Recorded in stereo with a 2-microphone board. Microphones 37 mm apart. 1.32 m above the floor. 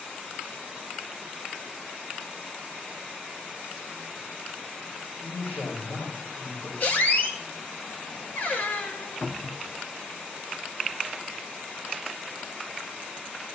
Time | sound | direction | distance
5.2 | a man speaking | 55° left (ahead or behind) | 4 m
6.8 | a squeak | 55° left (ahead or behind) | 1.5 m
9.2 | a cupboard door | 15° left (ahead or behind) | 0.8 m